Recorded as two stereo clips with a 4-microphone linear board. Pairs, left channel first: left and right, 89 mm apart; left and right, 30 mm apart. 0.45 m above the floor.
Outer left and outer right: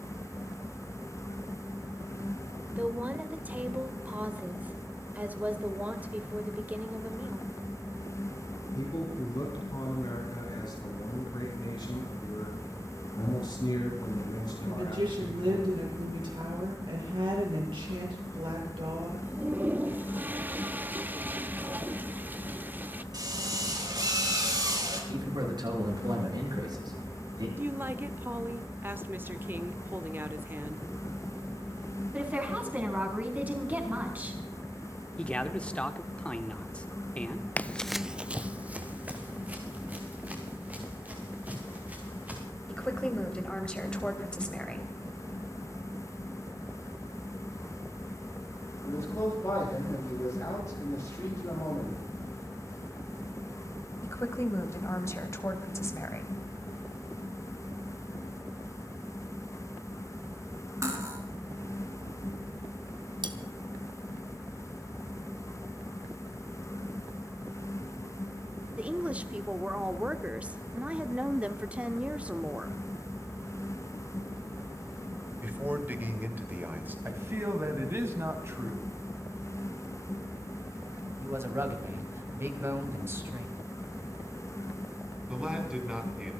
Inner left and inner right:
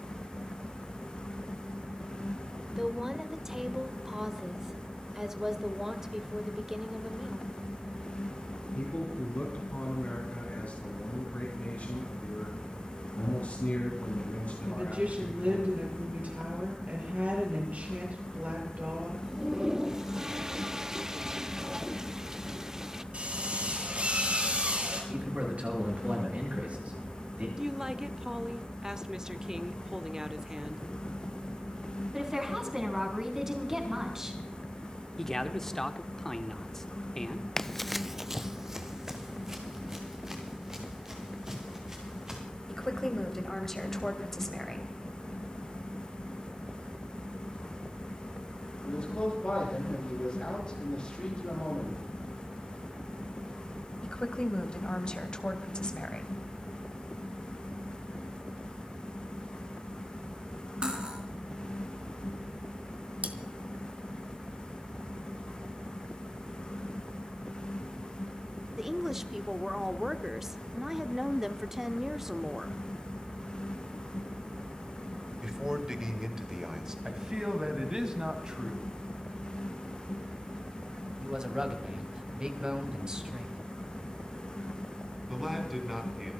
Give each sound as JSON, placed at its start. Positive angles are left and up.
{"t": 2.7, "sound": "a woman speaking", "side_deg": -20, "distance_m": 1.5}
{"t": 8.8, "sound": "a man speaking", "side_deg": 60, "distance_m": 4.5}
{"t": 14.7, "sound": "a woman speaking", "side_deg": -70, "distance_m": 9.0}
{"t": 19.2, "sound": "a toilet flushing", "side_deg": -20, "distance_m": 0.7}
{"t": 23.1, "sound": "a drill", "side_deg": -50, "distance_m": 9.0}
{"t": 25.1, "sound": "a man speaking", "side_deg": -60, "distance_m": 8.0}
{"t": 27.6, "sound": "a woman speaking", "side_deg": -25, "distance_m": 0.9}
{"t": 32.1, "sound": "a woman speaking", "side_deg": -20, "distance_m": 4.0}
{"t": 35.2, "sound": "a man speaking", "side_deg": 15, "distance_m": 1.0}
{"t": 37.6, "sound": "running footsteps", "side_deg": 20, "distance_m": 0.5}
{"t": 42.7, "sound": "a woman speaking", "side_deg": 10, "distance_m": 2.5}
{"t": 48.8, "sound": "a man speaking", "side_deg": 35, "distance_m": 9.5}
{"t": 54.0, "sound": "a woman speaking", "side_deg": 35, "distance_m": 2.0}
{"t": 60.8, "sound": "cutlery clinking", "side_deg": -40, "distance_m": 3.5}
{"t": 63.2, "sound": "cutlery clinking", "side_deg": -70, "distance_m": 1.6}
{"t": 68.8, "sound": "a woman speaking", "side_deg": -15, "distance_m": 1.0}
{"t": 75.4, "sound": "a man speaking", "side_deg": -20, "distance_m": 2.0}
{"t": 77.0, "sound": "a man speaking", "side_deg": -30, "distance_m": 3.0}
{"t": 81.2, "sound": "a man speaking", "side_deg": -30, "distance_m": 2.5}
{"t": 85.3, "sound": "a man speaking", "side_deg": -10, "distance_m": 4.0}